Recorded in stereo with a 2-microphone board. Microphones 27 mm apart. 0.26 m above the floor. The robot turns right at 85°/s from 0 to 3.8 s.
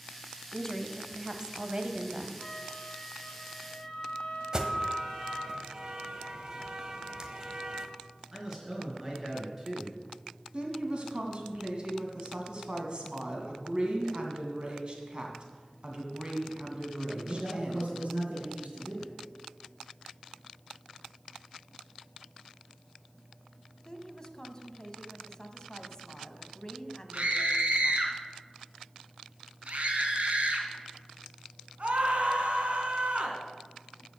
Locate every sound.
0.5 s a woman speaking: 145° left, 1.1 m; by 2.4 s 55° right, 1.1 m
2.4 s a flute: 20° left, 2.5 m; by 5.5 s 140° left, 2.5 m
4.5 s an alarm: 30° right (ahead or behind), 1.1 m
8.3 s a man speaking: 15° right (ahead or behind), 4 m
10.5 s a woman speaking: 40° right (ahead or behind), 2 m
17.2 s a man speaking: 55° right (ahead or behind), 4.5 m
23.9 s a woman speaking: 25° left (ahead or behind), 1.3 m
27.1 s a scream: 55° right (ahead or behind), 2 m